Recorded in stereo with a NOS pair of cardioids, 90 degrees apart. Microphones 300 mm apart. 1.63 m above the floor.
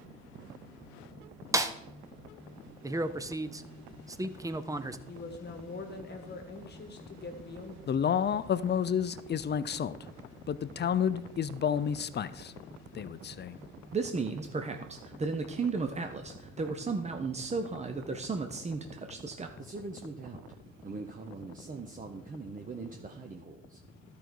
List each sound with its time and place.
1.5 s a snare drum: 10° right, 0.7 m
2.8 s a man speaking: 10° right, 0.6 m
5.1 s a woman speaking: 35° left, 1.5 m
7.9 s a man speaking: 35° left, 0.5 m
13.9 s a man speaking: 25° right, 0.6 m
19.6 s a man speaking: 25° right, 0.8 m